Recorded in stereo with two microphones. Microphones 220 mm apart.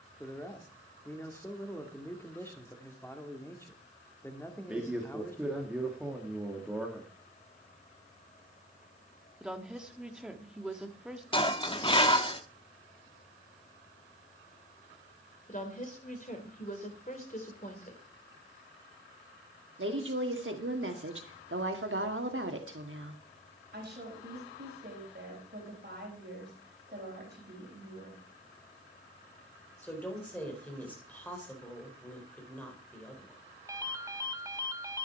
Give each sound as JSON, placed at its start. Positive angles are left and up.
{"t": 0.2, "sound": "a man speaking", "side_deg": 10, "distance_m": 1.8}
{"t": 4.7, "sound": "a man speaking", "side_deg": -5, "distance_m": 1.8}
{"t": 9.4, "sound": "a woman speaking", "side_deg": -5, "distance_m": 1.5}
{"t": 11.3, "sound": "dishes clattering", "side_deg": 25, "distance_m": 0.8}
{"t": 15.5, "sound": "a woman speaking", "side_deg": 35, "distance_m": 2.5}
{"t": 19.8, "sound": "a woman speaking", "side_deg": -65, "distance_m": 1.7}
{"t": 23.7, "sound": "a woman speaking", "side_deg": -50, "distance_m": 5.0}
{"t": 29.8, "sound": "a woman speaking", "side_deg": 5, "distance_m": 3.5}
{"t": 33.7, "sound": "a ringtone", "side_deg": -15, "distance_m": 0.9}